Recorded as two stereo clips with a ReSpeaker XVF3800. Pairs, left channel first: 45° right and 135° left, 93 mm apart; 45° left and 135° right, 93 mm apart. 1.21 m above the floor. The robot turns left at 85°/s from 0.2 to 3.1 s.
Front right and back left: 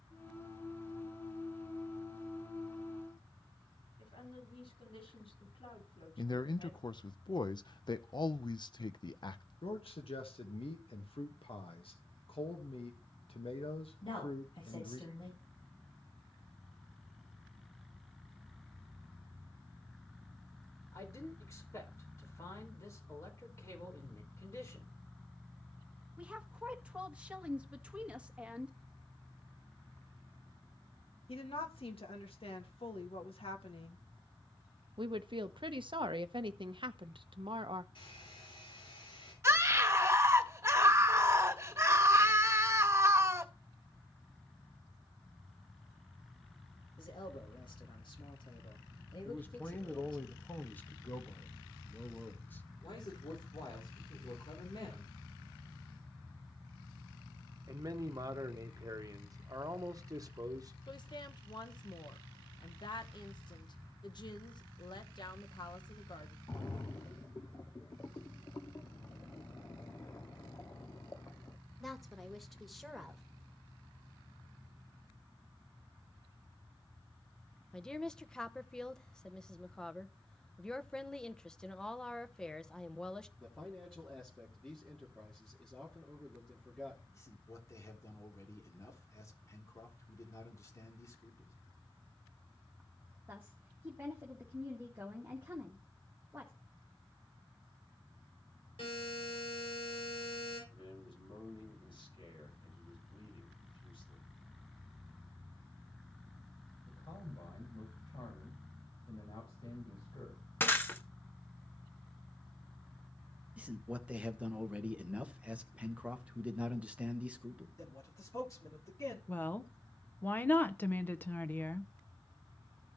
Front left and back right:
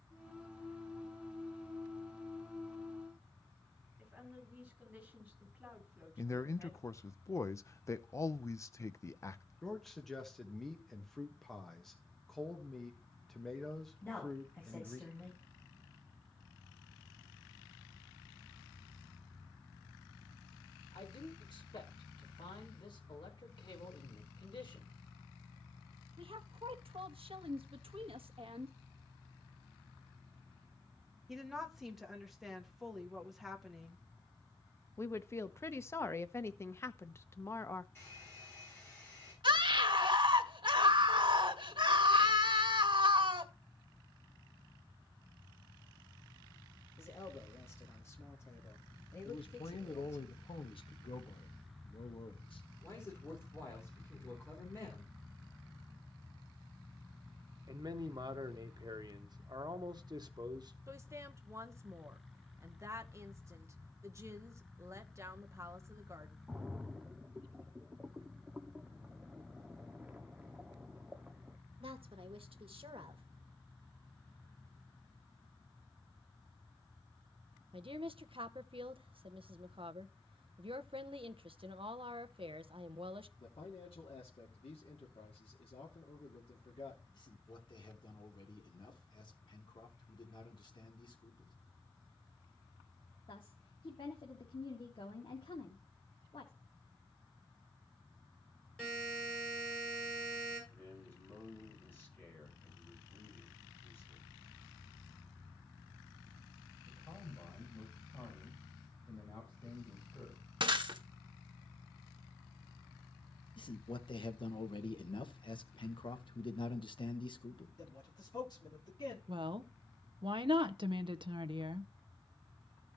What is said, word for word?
In their intercourse with boys, they always take the act. George suggested meat and fruit pies, cold meat, tomatoes, no, fruit, and green. I didn't expect to find this electric cable in mint condition. We have quite twelve shillings between us, and... He did not seem to understand fully what was happening. We would feel pretty sorry if anything happened to mar our... Ah! Ah! Ah! His elbow rested on a small table, and he looked fixedly. It was plain that only the ponies could go by it, no words. Why is it worthwhile speaking to a clever man? And many modern apiarians are almost disposed... So he stamped once more, and that instant, the gins let down the palace of the garden. That's what I wish to be sure of. My dear Mister Copperfield, said Missus Micawber, with your friendly interest in all our affairs, I am well assured. The financial aspect of these enterprises is often overlooked and forgotten. Isn't what they have done already enough? Asked Pencroft, who did not understand these scruples. Thus, he benefited the community going and coming. What? The man was moaning and scared, and he was breathing profusely. The Columbine looked charming in an outstanding skirt. Isn't what they have done already enough? Asked Pencroft, who did not understand these scruples. Then what of the spokesman of the Gin? Well, why not? Demanded Thénardier.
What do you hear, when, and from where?
4.0 s a woman speaking: 55° right, 4 m
6.2 s a man speaking: 10° right, 0.6 m
9.6 s a man speaking: 40° right, 1.4 m
14.0 s a woman speaking: 25° right, 8 m
20.9 s a man speaking: 10° left, 4 m
26.2 s a woman speaking: 150° right, 1.1 m
31.3 s a woman speaking: 45° right, 1.8 m
35.0 s a woman speaking: 105° left, 0.7 m
38.0 s a hair dryer: 20° right, 6.5 m
39.4 s a scream: 165° right, 1.6 m
47.0 s a man speaking: 15° right, 2.5 m
49.2 s a man speaking: 25° left, 1.3 m
52.8 s a man speaking: 15° right, 3 m
57.7 s a man speaking: 175° right, 1.1 m
60.9 s a woman speaking: 80° right, 1.1 m
66.5 s a splash: 70° right, 0.8 m
71.8 s a woman speaking: 135° right, 1.5 m
77.7 s a woman speaking: 130° right, 0.8 m
83.4 s a man speaking: 40° left, 2 m
87.1 s a man speaking: 10° left, 3 m
93.3 s a woman speaking: 70° left, 2 m
98.8 s a buzzer: 40° right, 6.5 m
100.7 s a man speaking: 25° right, 5 m
106.9 s a man speaking: 20° right, 5 m
110.6 s breaking glass: 110° right, 1.0 m
113.6 s a man speaking: 60° left, 1.1 m
117.8 s a man speaking: 5° left, 3.5 m
119.3 s a woman speaking: 115° right, 0.8 m